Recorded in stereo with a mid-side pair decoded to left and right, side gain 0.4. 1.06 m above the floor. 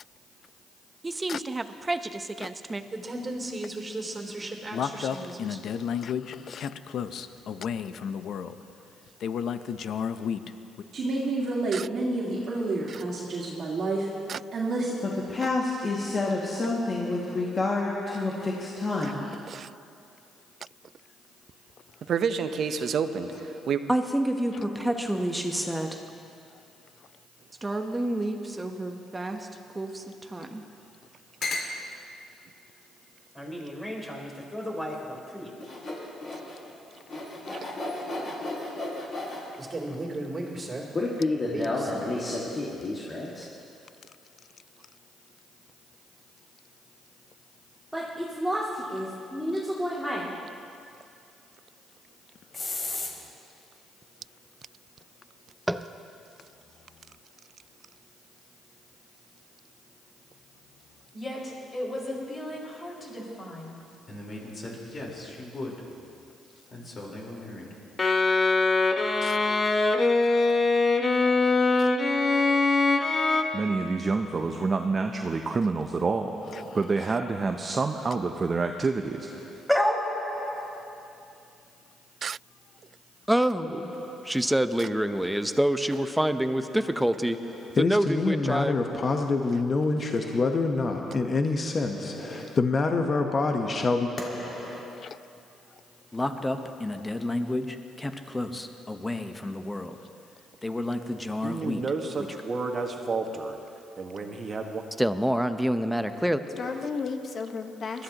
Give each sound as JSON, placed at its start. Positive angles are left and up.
{"t": 1.0, "sound": "a woman speaking", "azimuth_deg": -25, "distance_m": 0.8}
{"t": 2.9, "sound": "a woman speaking", "azimuth_deg": -25, "distance_m": 3.5}
{"t": 4.7, "sound": "a man speaking", "azimuth_deg": 65, "distance_m": 0.6}
{"t": 10.9, "sound": "a woman speaking", "azimuth_deg": -55, "distance_m": 2.0}
{"t": 15.0, "sound": "a woman speaking", "azimuth_deg": 35, "distance_m": 2.0}
{"t": 22.0, "sound": "a man speaking", "azimuth_deg": -65, "distance_m": 0.7}
{"t": 23.9, "sound": "a woman speaking", "azimuth_deg": -10, "distance_m": 1.0}
{"t": 27.5, "sound": "a woman speaking", "azimuth_deg": -25, "distance_m": 0.9}
{"t": 31.4, "sound": "a clink", "azimuth_deg": 55, "distance_m": 1.8}
{"t": 33.4, "sound": "a man speaking", "azimuth_deg": 15, "distance_m": 4.0}
{"t": 35.6, "sound": "sawing", "azimuth_deg": 55, "distance_m": 6.0}
{"t": 39.6, "sound": "a man speaking", "azimuth_deg": -35, "distance_m": 3.0}
{"t": 41.0, "sound": "a man speaking", "azimuth_deg": 35, "distance_m": 1.9}
{"t": 47.9, "sound": "a woman speaking", "azimuth_deg": 0, "distance_m": 2.5}
{"t": 52.5, "sound": "a hiss", "azimuth_deg": 40, "distance_m": 2.5}
{"t": 55.7, "sound": "tapping", "azimuth_deg": -10, "distance_m": 0.5}
{"t": 61.1, "sound": "a woman speaking", "azimuth_deg": 30, "distance_m": 5.0}
{"t": 64.1, "sound": "a man speaking", "azimuth_deg": 40, "distance_m": 4.0}
{"t": 68.0, "sound": "a violin", "azimuth_deg": 35, "distance_m": 0.9}
{"t": 73.5, "sound": "a man speaking", "azimuth_deg": -40, "distance_m": 0.6}
{"t": 79.7, "sound": "a dog barking", "azimuth_deg": 5, "distance_m": 2.5}
{"t": 83.3, "sound": "a man speaking", "azimuth_deg": -10, "distance_m": 0.7}
{"t": 87.8, "sound": "a man speaking", "azimuth_deg": 35, "distance_m": 0.9}
{"t": 94.2, "sound": "a clap", "azimuth_deg": 45, "distance_m": 1.8}
{"t": 96.1, "sound": "a man speaking", "azimuth_deg": 15, "distance_m": 1.0}
{"t": 101.4, "sound": "a man speaking", "azimuth_deg": -40, "distance_m": 1.5}
{"t": 104.9, "sound": "a man speaking", "azimuth_deg": -5, "distance_m": 0.7}
{"t": 106.5, "sound": "a woman speaking", "azimuth_deg": 50, "distance_m": 1.1}